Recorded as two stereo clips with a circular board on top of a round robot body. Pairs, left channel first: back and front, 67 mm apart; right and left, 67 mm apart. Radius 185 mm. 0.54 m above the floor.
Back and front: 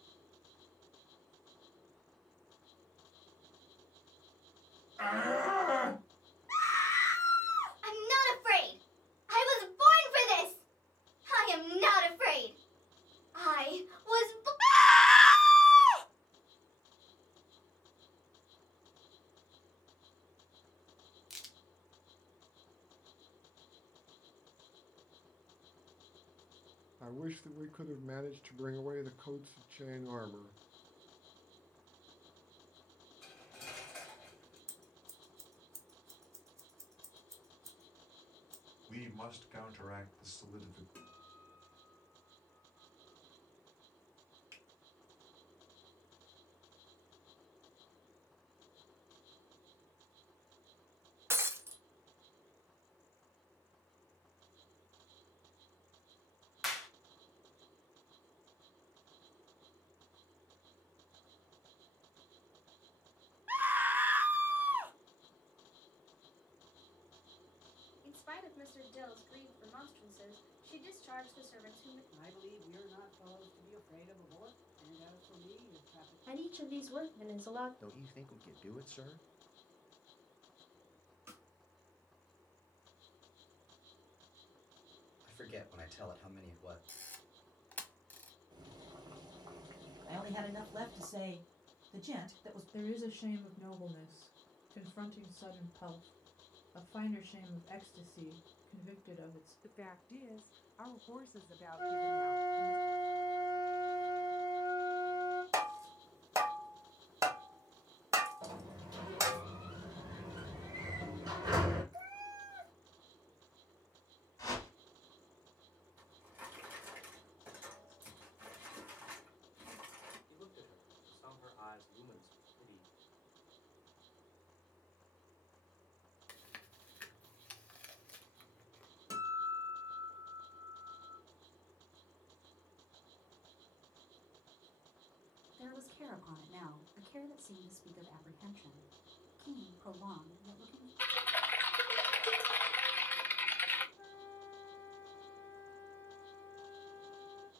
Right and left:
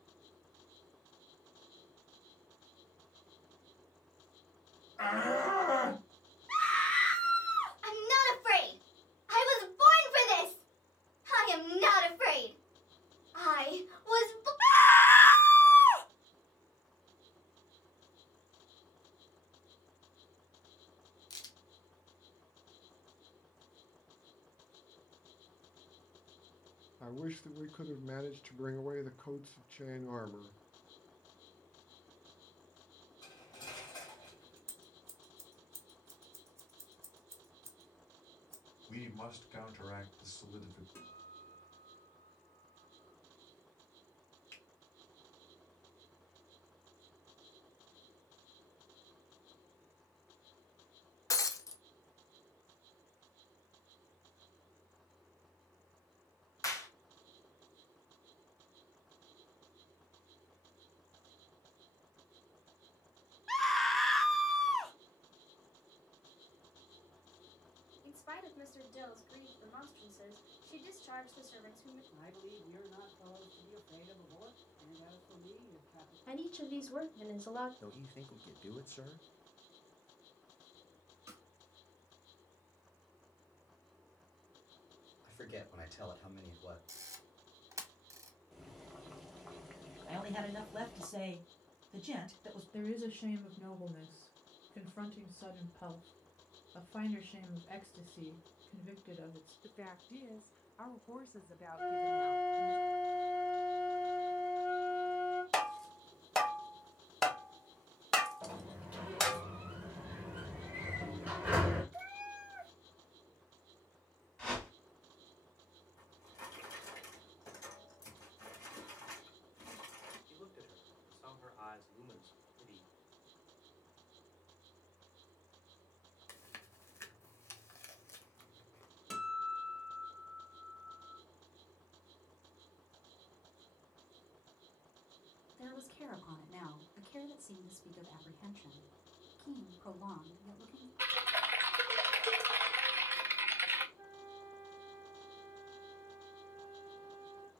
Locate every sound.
5.0 s a shout: 65° right, 1.8 m; by 6.0 s 125° right, 1.2 m
6.5 s a scream: 155° right, 0.9 m
7.8 s a shout: 50° right, 2 m
14.6 s a scream: 105° right, 0.6 m
21.3 s a crack: 85° right, 0.8 m
27.0 s a man speaking: 40° right, 0.6 m
33.2 s cutlery clinking: 95° right, 2.5 m
34.7 s scissors: 45° left, 0.7 m
38.9 s a man speaking: 90° right, 2.5 m
41.0 s a guitar: 120° right, 1.5 m
44.5 s a finger snap: 40° right, 2 m
51.3 s breaking glass: 55° right, 0.5 m
56.6 s a clap: 90° right, 1.2 m
63.5 s a scream: 5° right, 0.6 m
68.0 s a woman speaking: 110° right, 2 m
72.1 s a man speaking: 110° right, 2 m
76.3 s a woman speaking: 35° right, 1.2 m
77.8 s a man speaking: 120° right, 0.7 m
81.3 s a snare drum: 50° left, 0.9 m
85.2 s a man speaking: 95° right, 2 m
86.9 s a camera shutter: 120° left, 1.0 m
88.5 s boiling: straight ahead, 0.5 m
90.1 s a man speaking: 10° left, 1.0 m
92.7 s a woman speaking: 145° right, 0.8 m
99.6 s a woman speaking: 135° right, 0.6 m
101.8 s a flute: 160° right, 1.5 m
105.5 s tapping: 10° right, 1.0 m
108.4 s a sliding door: 20° left, 0.7 m
111.9 s a cat meowing: 15° left, 0.6 m
114.4 s a whoosh: 165° right, 1.9 m
116.0 s a drawer: 60° right, 2 m
120.3 s a man speaking: 165° right, 1.4 m
126.3 s chewing: 115° right, 0.9 m
129.1 s a guitar: straight ahead, 1.1 m
135.5 s a woman speaking: 40° right, 1.2 m
141.0 s typing on a keyboard: 130° left, 0.6 m
144.0 s a flute: 130° left, 0.8 m